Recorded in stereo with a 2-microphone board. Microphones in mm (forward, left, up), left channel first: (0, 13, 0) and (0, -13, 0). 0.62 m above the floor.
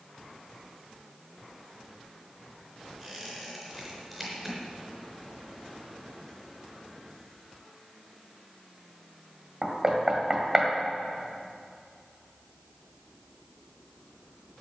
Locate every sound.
3.0 s a squeak: 5° right (ahead or behind), 4 m
9.6 s knocking: 20° right (ahead or behind), 1.8 m